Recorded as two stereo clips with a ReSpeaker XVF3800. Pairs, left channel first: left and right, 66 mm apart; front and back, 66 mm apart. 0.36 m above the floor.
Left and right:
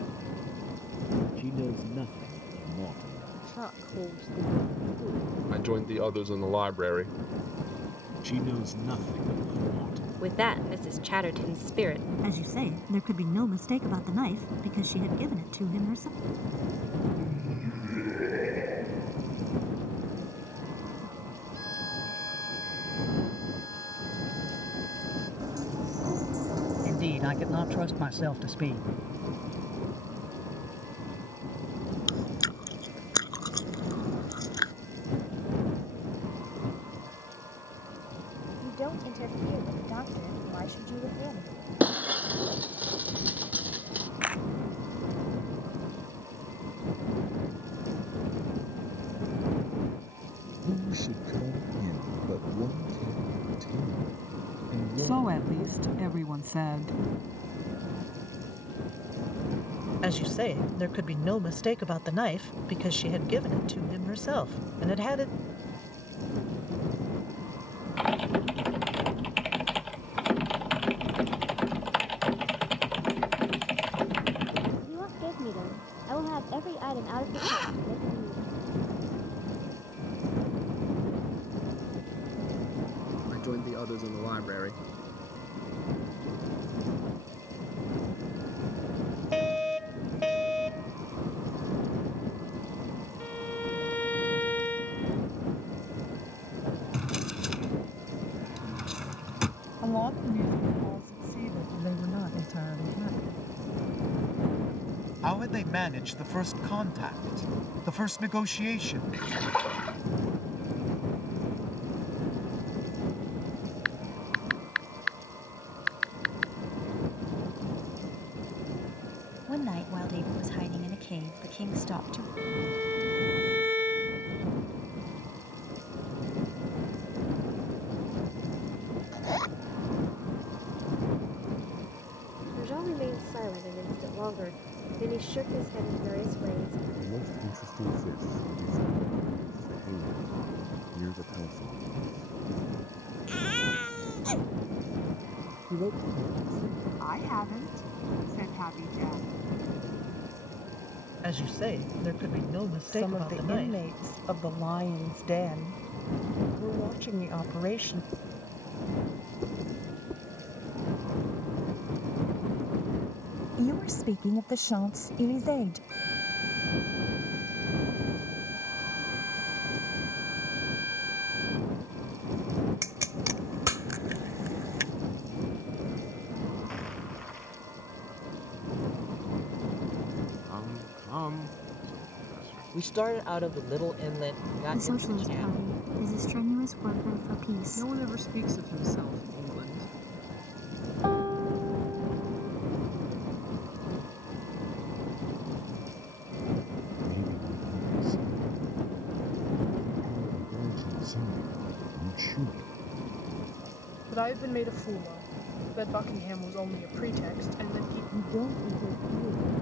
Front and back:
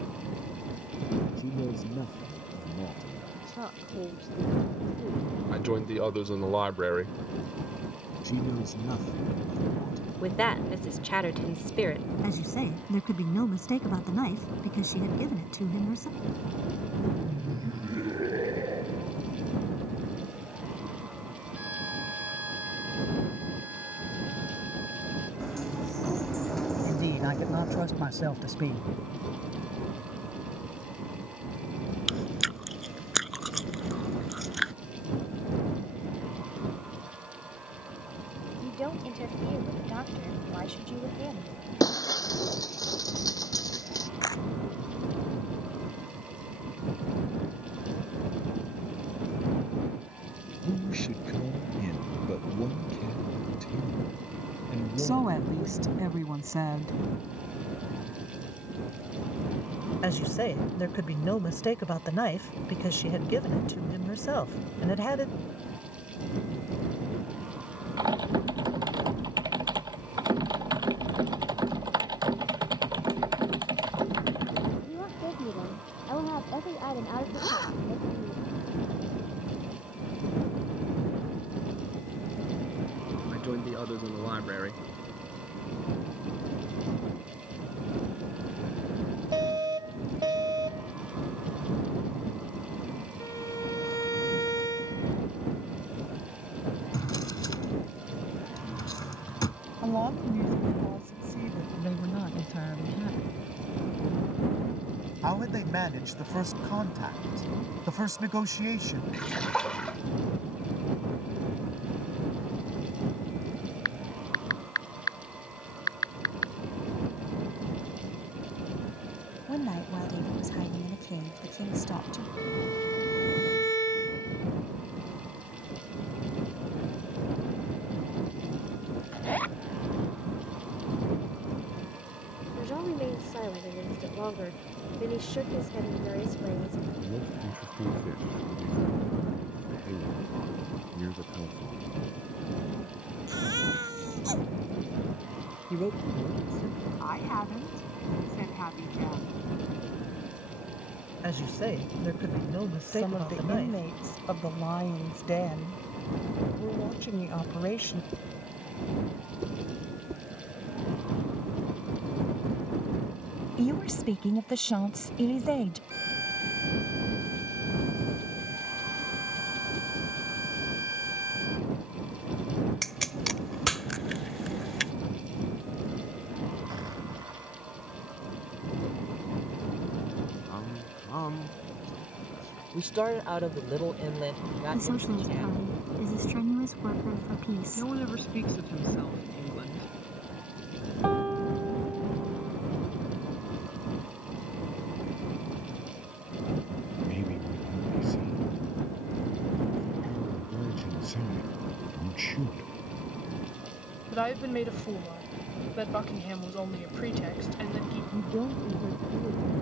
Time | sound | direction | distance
1.4 | a man speaking | 25° left | ?
3.4 | a woman speaking | 165° left | ?
5.5 | a man speaking | 130° right | ?
8.2 | a man speaking | straight ahead | ?
10.2 | a woman speaking | 45° right | ?
12.2 | a woman speaking | 40° right | ?
17.2 | laughter | 170° right | ?
21.5 | a violin | 115° left | ?
25.4 | a sliding door | 80° right | ?
26.8 | a man speaking | 160° right | ?
32.1 | chewing | 95° left | ?
38.6 | a woman speaking | 105° left | ?
41.8 | breaking glass | 25° right | ?
44.2 | a camera shutter | 20° right | ?
50.6 | a man speaking | 80° right | ?
55.0 | a woman speaking | 145° right | ?
60.0 | a woman speaking | 15° left | ?
68.0 | typing on a keyboard | straight behind | ?
74.8 | a woman speaking | 25° left | ?
77.3 | a zipper | 5° right | ?
83.3 | a man speaking | 115° left | ?
89.3 | a fire alarm | 175° right | ?
93.2 | a violin | 25° left | ?
96.9 | a drawer | 10° right | ?
99.8 | a woman speaking | 140° left | ?
101.7 | a woman speaking | 65° left | ?
105.2 | a man speaking | 175° right | ?
109.1 | a splash | 55° left | ?
113.8 | typing on a keyboard | 10° left | ?
119.5 | a woman speaking | 20° left | ?
122.4 | a violin | 30° right | ?
129.1 | a zipper | 65° left | ?
132.6 | a woman speaking | 65° right | ?
137.0 | a man speaking | 115° left | ?
143.3 | a baby crying | 165° left | ?
145.7 | a man speaking | 80° right | ?
147.0 | a woman speaking | 50° left | ?
151.2 | a woman speaking | 155° right | ?
152.9 | a woman speaking | 40° left | ?
158.1 | a whoosh | 160° right | ?
163.6 | a woman speaking | 80° left | ?
165.9 | a violin | 140° right | ?
172.8 | a pop | 85° right | ?
176.7 | an explosion | 170° left | ?
180.5 | a man speaking | 35° right | ?
182.7 | a woman speaking | 140° left | ?
184.7 | a woman speaking | 130° right | ?
187.8 | a woman speaking | 65° right | ?
191.0 | a piano | 110° right | ?
197.1 | a man speaking | 95° right | ?
204.1 | a woman speaking | 75° left | ?
208.1 | a woman speaking | 105° left | ?